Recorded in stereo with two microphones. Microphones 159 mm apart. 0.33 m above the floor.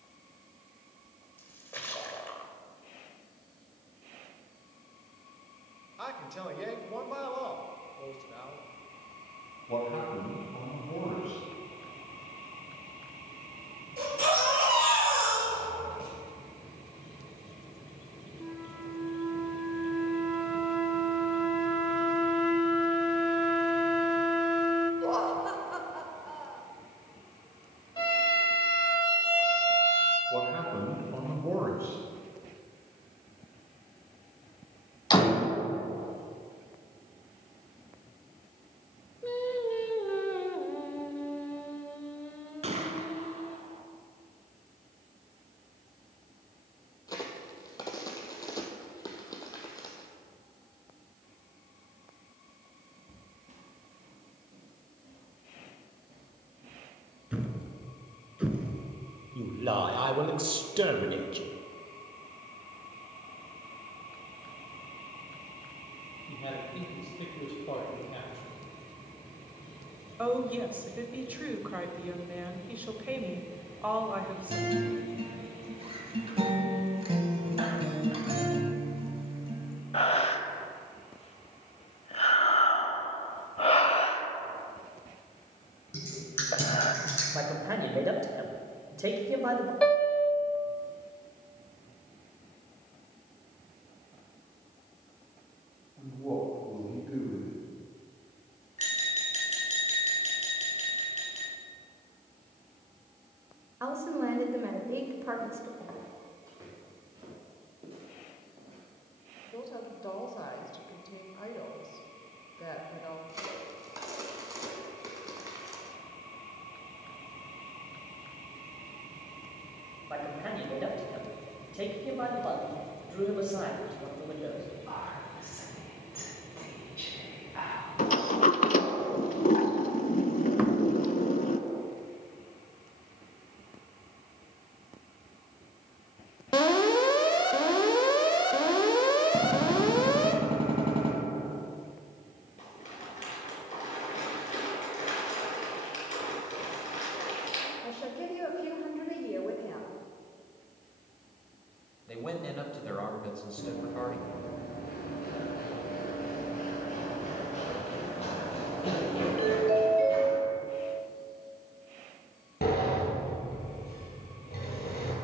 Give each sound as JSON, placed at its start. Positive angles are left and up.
{"t": 1.4, "sound": "a splash", "side_deg": 15, "distance_m": 1.0}
{"t": 6.0, "sound": "a man speaking", "side_deg": 0, "distance_m": 1.2}
{"t": 9.7, "sound": "a man speaking", "side_deg": 55, "distance_m": 2.5}
{"t": 14.0, "sound": "a baby crying", "side_deg": -75, "distance_m": 4.5}
{"t": 18.4, "sound": "a flute", "side_deg": -5, "distance_m": 0.6}
{"t": 25.0, "sound": "laughter", "side_deg": -5, "distance_m": 0.9}
{"t": 28.0, "sound": "a violin", "side_deg": 30, "distance_m": 1.6}
{"t": 30.3, "sound": "a man speaking", "side_deg": -20, "distance_m": 1.2}
{"t": 35.1, "sound": "a door slam", "side_deg": 25, "distance_m": 2.5}
{"t": 39.2, "sound": "singing", "side_deg": 10, "distance_m": 1.0}
{"t": 42.6, "sound": "a gunshot", "side_deg": -45, "distance_m": 1.1}
{"t": 47.1, "sound": "a crack", "side_deg": 25, "distance_m": 1.5}
{"t": 53.0, "sound": "footsteps", "side_deg": -40, "distance_m": 2.5}
{"t": 57.3, "sound": "a thud", "side_deg": -10, "distance_m": 1.2}
{"t": 59.4, "sound": "a man speaking", "side_deg": -30, "distance_m": 1.0}
{"t": 66.3, "sound": "a man speaking", "side_deg": 40, "distance_m": 1.4}
{"t": 70.2, "sound": "a woman speaking", "side_deg": -10, "distance_m": 1.1}
{"t": 74.5, "sound": "a guitar", "side_deg": -35, "distance_m": 1.5}
{"t": 79.9, "sound": "breathing", "side_deg": 40, "distance_m": 0.6}
{"t": 85.9, "sound": "typing on a keyboard", "side_deg": 15, "distance_m": 4.0}
{"t": 87.3, "sound": "a man speaking", "side_deg": -20, "distance_m": 1.4}
{"t": 89.8, "sound": "a piano", "side_deg": 5, "distance_m": 1.3}
{"t": 96.0, "sound": "a man speaking", "side_deg": -5, "distance_m": 2.5}
{"t": 98.8, "sound": "tapping", "side_deg": -50, "distance_m": 2.5}
{"t": 103.8, "sound": "a woman speaking", "side_deg": -15, "distance_m": 1.3}
{"t": 105.8, "sound": "footsteps", "side_deg": -15, "distance_m": 4.5}
{"t": 109.5, "sound": "a woman speaking", "side_deg": 25, "distance_m": 1.1}
{"t": 113.3, "sound": "a crack", "side_deg": -20, "distance_m": 1.8}
{"t": 120.1, "sound": "a man speaking", "side_deg": -5, "distance_m": 1.9}
{"t": 124.9, "sound": "whispering", "side_deg": -20, "distance_m": 4.0}
{"t": 128.0, "sound": "a sliding door", "side_deg": 60, "distance_m": 0.6}
{"t": 130.6, "sound": "knocking", "side_deg": -10, "distance_m": 1.1}
{"t": 136.5, "sound": "an alarm", "side_deg": 30, "distance_m": 0.8}
{"t": 139.3, "sound": "a gunshot", "side_deg": -35, "distance_m": 1.7}
{"t": 142.6, "sound": "a rattle", "side_deg": 50, "distance_m": 4.0}
{"t": 147.8, "sound": "a woman speaking", "side_deg": 20, "distance_m": 1.3}
{"t": 152.1, "sound": "a man speaking", "side_deg": 5, "distance_m": 1.8}
{"t": 153.6, "sound": "running footsteps", "side_deg": 70, "distance_m": 2.5}
{"t": 159.4, "sound": "a doorbell", "side_deg": -55, "distance_m": 3.0}
{"t": 162.6, "sound": "a sliding door", "side_deg": 85, "distance_m": 2.5}